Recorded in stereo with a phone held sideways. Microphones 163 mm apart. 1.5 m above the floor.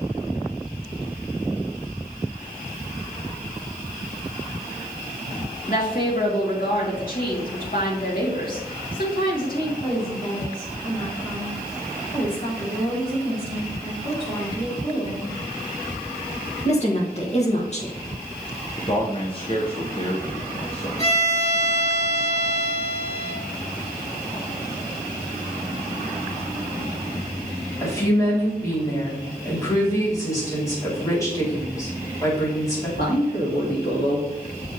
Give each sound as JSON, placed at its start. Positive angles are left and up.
{"t": 5.7, "sound": "a woman speaking", "side_deg": 60, "distance_m": 2.0}
{"t": 9.8, "sound": "a woman speaking", "side_deg": 35, "distance_m": 3.0}
{"t": 16.6, "sound": "a woman speaking", "side_deg": 40, "distance_m": 1.5}
{"t": 18.8, "sound": "a man speaking", "side_deg": 35, "distance_m": 0.8}
{"t": 21.0, "sound": "a violin", "side_deg": 40, "distance_m": 1.8}
{"t": 27.8, "sound": "a woman speaking", "side_deg": 20, "distance_m": 3.0}
{"t": 33.0, "sound": "a man speaking", "side_deg": 65, "distance_m": 2.5}